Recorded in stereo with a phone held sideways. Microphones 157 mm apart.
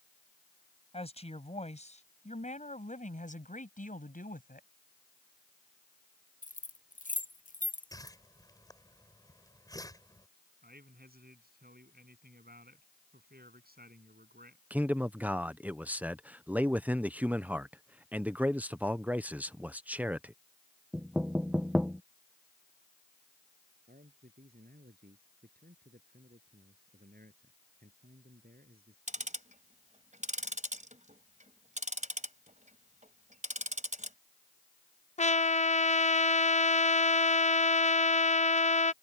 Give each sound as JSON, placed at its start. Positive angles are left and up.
{"t": 0.9, "sound": "a woman speaking", "side_deg": 40}
{"t": 6.4, "sound": "keys jangling", "side_deg": 55}
{"t": 7.9, "sound": "a whoosh", "side_deg": 25}
{"t": 10.6, "sound": "a man speaking", "side_deg": -75}
{"t": 14.7, "sound": "a man speaking", "side_deg": -10}
{"t": 20.9, "sound": "knocking", "side_deg": -5}
{"t": 23.9, "sound": "a man speaking", "side_deg": -75}
{"t": 29.1, "sound": "ticking", "side_deg": -50}
{"t": 35.2, "sound": "a trumpet", "side_deg": 45}